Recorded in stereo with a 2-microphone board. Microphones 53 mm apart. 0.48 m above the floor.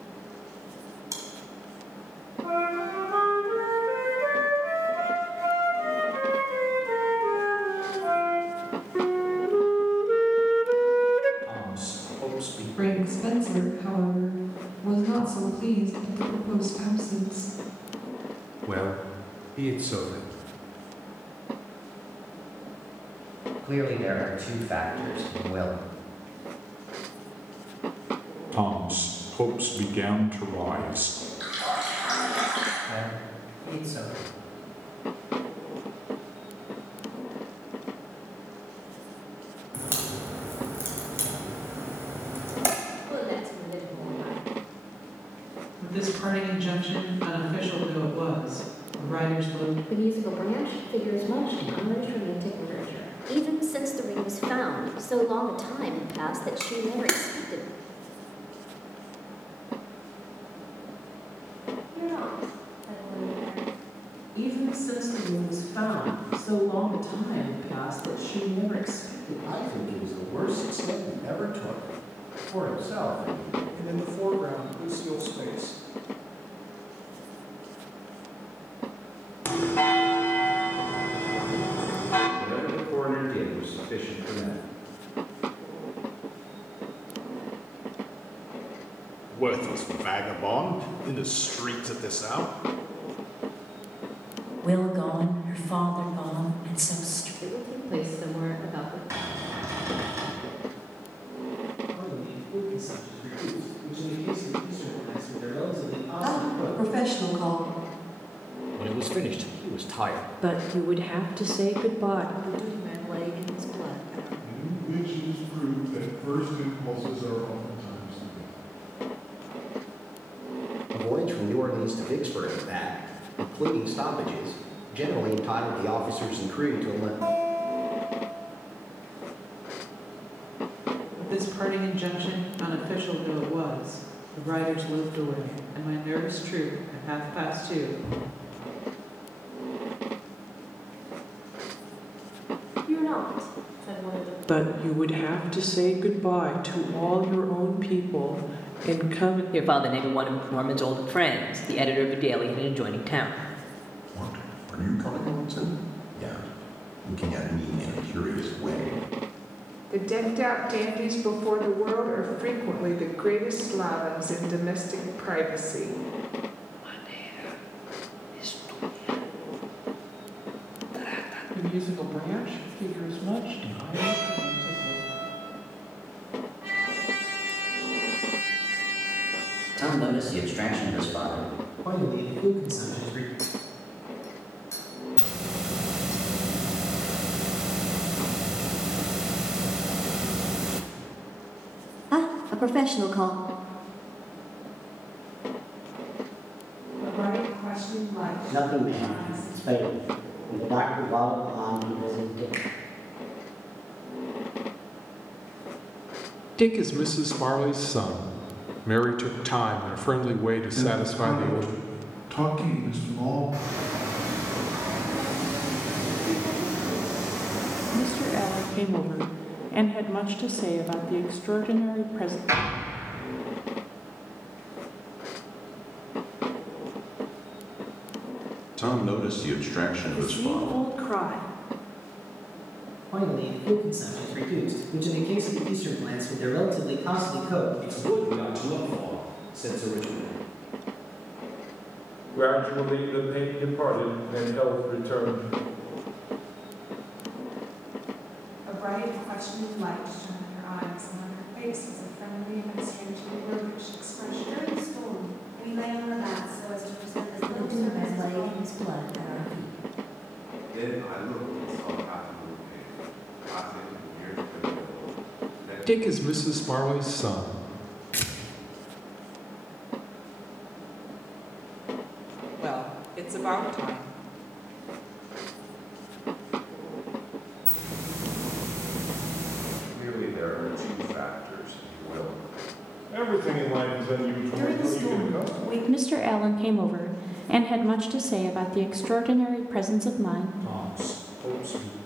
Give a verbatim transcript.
Frank Spencer, however, was not so pleased at the proposed absence. Well, be it so then. Clearly there are two factors in will. Tom's hopes began to rise. Well, be it so. This parting injunction, unofficial though it was, the writers looked. The musical branch figures much in Irish romantic literature. Even since the ring was found, so long a time had passed that she never expected it. You're wrong, said Even since the ring was found, so long a time had passed that she never expected it. I think it was the worst step he ever took. For himself. And in the foreground, Lucille's face. Whatever the coroner did was sufficient for them. Worthless vagabond in the streets at this hour. Will gone, her father gone, and so straight. It will take place somewhere about the. Ah, professional call. When it was finished, he was tired. But you would have to say goodbye. The duty man lay in his blood. In which it is proved that first impulses are oftentimes the best. A voyage from New Orleans to Vicksburg and back, including stoppages, generally entitled the officers and crew to a month. This parting injunction, unofficial though it was, the riders moved away, and my nervous troop at half past two. You're not, said one of them. But you would have to say goodbye to all your own people and come. Your father named one of Norman's old friends, the editor of a daily in an adjoining town. What? Are you coming home, Sid? Yeah, looking at me in a curious way. The decked-out dandies before the world are frequently the greatest slavs in domestic privacy. The musical branch figures much in Irish romantic literature. Tom noticed the abstraction of his father. Finally, the food consumption is reduced. Professional call. A right question like nothing, ma'am. It's fatal. When the doctor followed on, he was in Dick. Dick is Missus Farley's son. Mary took time and a friendly way to and satisfy the order. Talking, Mister Maul. Mister Eller came over and had much to say about the extraordinary present. Tom noticed the abstraction of his father. The old cry. Finally, food consumption is reduced, which in the case of the eastern plants with their relatively costly coat, it's wood we ought to look for, said Sir Richard. Gradually the pain departed and health returned. Bright, questioning light shone in her eyes, and on her face was a friendly and strangely roguish expression. During the storm, we lay on our backs so as to present as little service lay in his blood at our feet. Then I looked and saw Cotton Wood Cotton years ago. Dick is Missus Farley's son. Well, it's about time. Everything in life is unusual. During the storm, Mister Allen came over and had much to say about the extraordinary presence of mind. Tom's hopes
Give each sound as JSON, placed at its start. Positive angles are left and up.
{"t": 1.1, "sound": "chewing", "side_deg": -70, "distance_m": 1.3}
{"t": 2.4, "sound": "a flute", "side_deg": -80, "distance_m": 1.8}
{"t": 8.9, "sound": "a flute", "side_deg": 0, "distance_m": 0.5}
{"t": 11.4, "sound": "a man speaking", "side_deg": -10, "distance_m": 2.5}
{"t": 12.8, "sound": "a woman speaking", "side_deg": 15, "distance_m": 2.5}
{"t": 18.7, "sound": "a man speaking", "side_deg": -30, "distance_m": 1.2}
{"t": 23.6, "sound": "a man speaking", "side_deg": -30, "distance_m": 2.5}
{"t": 28.5, "sound": "a man speaking", "side_deg": -35, "distance_m": 1.1}
{"t": 31.4, "sound": "a running tap", "side_deg": -20, "distance_m": 4.5}
{"t": 32.9, "sound": "a man speaking", "side_deg": -60, "distance_m": 2.5}
{"t": 39.7, "sound": "a crack", "side_deg": -45, "distance_m": 1.6}
{"t": 43.1, "sound": "a woman speaking", "side_deg": -70, "distance_m": 2.5}
{"t": 45.8, "sound": "a woman speaking", "side_deg": -15, "distance_m": 4.0}
{"t": 49.9, "sound": "a woman speaking", "side_deg": 40, "distance_m": 1.3}
{"t": 53.3, "sound": "a woman speaking", "side_deg": -5, "distance_m": 1.1}
{"t": 56.6, "sound": "a camera shutter", "side_deg": 15, "distance_m": 1.3}
{"t": 61.9, "sound": "a woman speaking", "side_deg": -65, "distance_m": 3.0}
{"t": 64.3, "sound": "a woman speaking", "side_deg": 55, "distance_m": 3.0}
{"t": 69.5, "sound": "a man speaking", "side_deg": -35, "distance_m": 3.0}
{"t": 73.8, "sound": "a woman speaking", "side_deg": -55, "distance_m": 1.8}
{"t": 79.5, "sound": "a bell", "side_deg": 35, "distance_m": 0.8}
{"t": 82.4, "sound": "a man speaking", "side_deg": 30, "distance_m": 1.8}
{"t": 89.3, "sound": "a man speaking", "side_deg": 20, "distance_m": 0.9}
{"t": 94.6, "sound": "a woman speaking", "side_deg": 0, "distance_m": 1.9}
{"t": 97.4, "sound": "a woman speaking", "side_deg": -30, "distance_m": 1.0}
{"t": 99.1, "sound": "a cupboard door", "side_deg": -65, "distance_m": 3.0}
{"t": 101.9, "sound": "a man speaking", "side_deg": -25, "distance_m": 3.5}
{"t": 106.2, "sound": "a woman speaking", "side_deg": 0, "distance_m": 3.0}
{"t": 108.8, "sound": "a man speaking", "side_deg": -20, "distance_m": 0.9}
{"t": 110.4, "sound": "a woman speaking", "side_deg": -20, "distance_m": 0.8}
{"t": 112.3, "sound": "a woman speaking", "side_deg": -20, "distance_m": 1.2}
{"t": 114.4, "sound": "a man speaking", "side_deg": -35, "distance_m": 4.0}
{"t": 120.9, "sound": "a man speaking", "side_deg": -25, "distance_m": 1.6}
{"t": 127.2, "sound": "a guitar", "side_deg": -65, "distance_m": 1.5}
{"t": 131.2, "sound": "a woman speaking", "side_deg": -40, "distance_m": 1.4}
{"t": 138.0, "sound": "a thud", "side_deg": -35, "distance_m": 4.5}
{"t": 142.9, "sound": "a woman speaking", "side_deg": 5, "distance_m": 1.3}
{"t": 144.5, "sound": "a woman speaking", "side_deg": 20, "distance_m": 0.9}
{"t": 149.5, "sound": "a man speaking", "side_deg": 20, "distance_m": 0.7}
{"t": 154.1, "sound": "a man speaking", "side_deg": -10, "distance_m": 3.0}
{"t": 159.9, "sound": "a woman speaking", "side_deg": -20, "distance_m": 1.5}
{"t": 166.8, "sound": "whispering", "side_deg": 20, "distance_m": 0.7}
{"t": 171.6, "sound": "a woman speaking", "side_deg": -20, "distance_m": 2.0}
{"t": 173.9, "sound": "a violin", "side_deg": -45, "distance_m": 3.0}
{"t": 176.6, "sound": "a trumpet", "side_deg": -40, "distance_m": 4.0}
{"t": 179.8, "sound": "a man speaking", "side_deg": 0, "distance_m": 3.0}
{"t": 181.8, "sound": "a man speaking", "side_deg": 55, "distance_m": 2.5}
{"t": 183.4, "sound": "a clink", "side_deg": 60, "distance_m": 1.5}
{"t": 185.2, "sound": "a hiss", "side_deg": -10, "distance_m": 0.6}
{"t": 192.1, "sound": "a woman speaking", "side_deg": -15, "distance_m": 0.8}
{"t": 197.0, "sound": "a woman speaking", "side_deg": -55, "distance_m": 4.5}
{"t": 198.5, "sound": "a man speaking", "side_deg": -60, "distance_m": 3.0}
{"t": 202.5, "sound": "a finger snap", "side_deg": -50, "distance_m": 1.6}
{"t": 206.6, "sound": "a man speaking", "side_deg": 15, "distance_m": 0.9}
{"t": 210.8, "sound": "a man speaking", "side_deg": 5, "distance_m": 2.5}
{"t": 213.5, "sound": "footsteps", "side_deg": -65, "distance_m": 3.5}
{"t": 217.9, "sound": "a woman speaking", "side_deg": 25, "distance_m": 0.7}
{"t": 222.5, "sound": "an explosion", "side_deg": -55, "distance_m": 2.0}
{"t": 228.8, "sound": "a man speaking", "side_deg": 15, "distance_m": 1.3}
{"t": 230.2, "sound": "a woman speaking", "side_deg": 20, "distance_m": 1.0}
{"t": 233.1, "sound": "a man speaking", "side_deg": -35, "distance_m": 3.5}
{"t": 237.8, "sound": "a man speaking", "side_deg": -10, "distance_m": 1.6}
{"t": 242.4, "sound": "a man speaking", "side_deg": 40, "distance_m": 1.8}
{"t": 248.7, "sound": "a woman speaking", "side_deg": -45, "distance_m": 4.0}
{"t": 254.5, "sound": "a woman speaking", "side_deg": -50, "distance_m": 4.5}
{"t": 257.5, "sound": "a woman speaking", "side_deg": -75, "distance_m": 2.5}
{"t": 260.7, "sound": "a man speaking", "side_deg": -55, "distance_m": 3.0}
{"t": 265.9, "sound": "a man speaking", "side_deg": 10, "distance_m": 1.2}
{"t": 268.1, "sound": "tearing paper", "side_deg": 35, "distance_m": 0.6}
{"t": 272.6, "sound": "a woman speaking", "side_deg": -10, "distance_m": 1.0}
{"t": 277.6, "sound": "a hiss", "side_deg": -55, "distance_m": 2.0}
{"t": 279.9, "sound": "a man speaking", "side_deg": -65, "distance_m": 2.0}
{"t": 283.1, "sound": "a man speaking", "side_deg": -15, "distance_m": 2.0}
{"t": 284.6, "sound": "a woman speaking", "side_deg": 0, "distance_m": 3.0}
{"t": 285.9, "sound": "a woman speaking", "side_deg": -10, "distance_m": 0.7}
{"t": 290.6, "sound": "a man speaking", "side_deg": -50, "distance_m": 2.0}